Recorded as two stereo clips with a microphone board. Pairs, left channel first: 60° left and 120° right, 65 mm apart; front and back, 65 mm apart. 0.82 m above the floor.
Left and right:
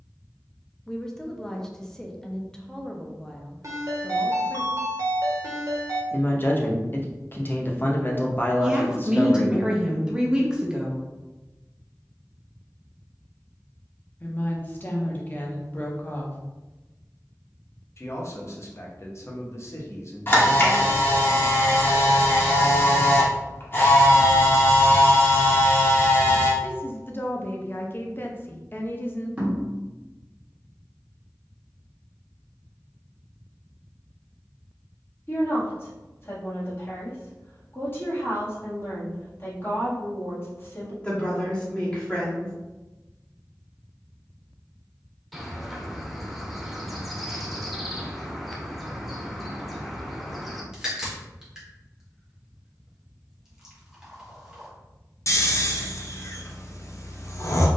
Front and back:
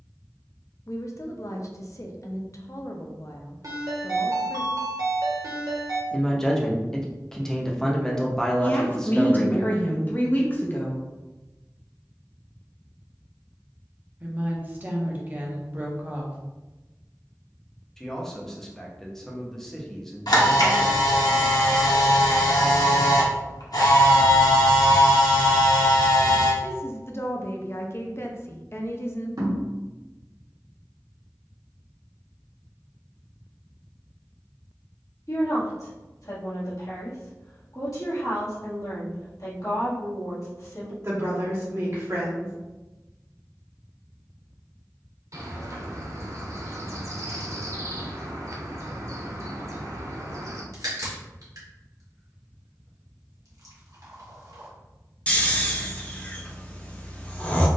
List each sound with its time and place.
0.9 s a woman speaking: 20° right, 0.6 m
3.6 s a ringtone: 155° right, 1.1 m
6.1 s a man speaking: 75° left, 0.7 m
8.6 s a woman speaking: 50° right, 0.9 m
14.2 s a woman speaking: 120° left, 0.9 m
18.0 s a man speaking: 80° left, 0.8 m
20.3 s a camera shutter: 5° left, 1.0 m
26.6 s a woman speaking: 20° left, 0.6 m
29.4 s knocking: 175° left, 1.5 m
35.3 s a woman speaking: 15° left, 1.7 m
41.0 s a woman speaking: 135° left, 1.4 m
45.3 s a bird: 150° left, 0.8 m
50.7 s a crack: 160° left, 1.4 m
55.3 s snoring: 60° left, 0.6 m